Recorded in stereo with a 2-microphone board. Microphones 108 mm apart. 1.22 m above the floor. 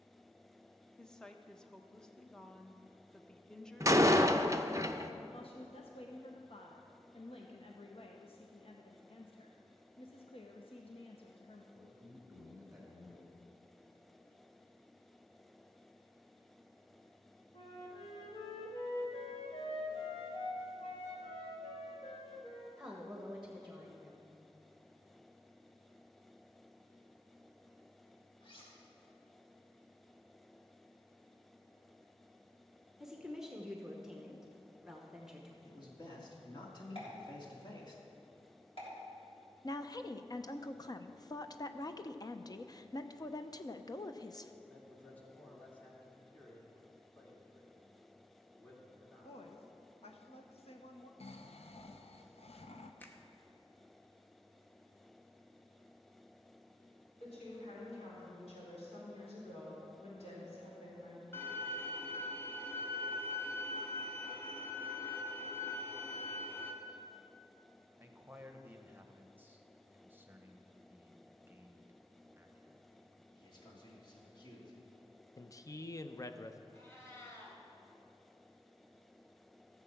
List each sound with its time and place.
1.0 s a woman speaking: 5° left (ahead or behind), 0.8 m
3.8 s a door slam: 30° right (ahead or behind), 0.5 m
5.3 s a woman speaking: 60° left (ahead or behind), 0.8 m
11.7 s a man speaking: centre (ahead or behind), 3.5 m
17.5 s a flute: 60° left (ahead or behind), 1.6 m
22.8 s a woman speaking: 10° right (ahead or behind), 1.4 m
28.4 s cutlery clinking: 55° left (ahead or behind), 3 m
33.0 s a woman speaking: 5° right (ahead or behind), 1.0 m
35.6 s a man speaking: 45° left (ahead or behind), 2.5 m
37.0 s a pop: 65° left (ahead or behind), 3.5 m
39.6 s a woman speaking: 35° left (ahead or behind), 0.6 m
44.6 s a man speaking: 15° left (ahead or behind), 2 m
49.2 s a woman speaking: 70° left (ahead or behind), 1.1 m
51.2 s snoring: 70° left (ahead or behind), 0.7 m
53.0 s a finger snap: 20° left (ahead or behind), 1.0 m
57.2 s a woman speaking: 85° left, 4 m
61.3 s a violin: 20° left (ahead or behind), 1.4 m
68.0 s a man speaking: 20° right (ahead or behind), 1.0 m
73.3 s a man speaking: 50° left (ahead or behind), 3 m
75.4 s a man speaking: 30° left (ahead or behind), 0.6 m
76.7 s a cat meowing: 25° left (ahead or behind), 2 m